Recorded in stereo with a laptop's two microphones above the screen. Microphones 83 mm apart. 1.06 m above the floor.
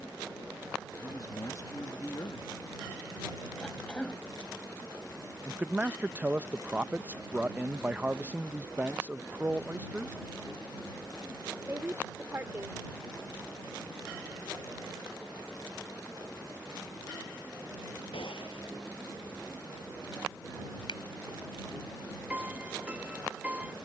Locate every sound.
1.0 s a man speaking: 50° left (ahead or behind)
3.6 s a cough: 15° left (ahead or behind)
5.5 s a man speaking: 15° right (ahead or behind)
11.6 s a woman speaking: 30° right (ahead or behind)
18.1 s a gunshot: 85° left
20.9 s a finger snap: 90° left
22.3 s a piano: 15° right (ahead or behind)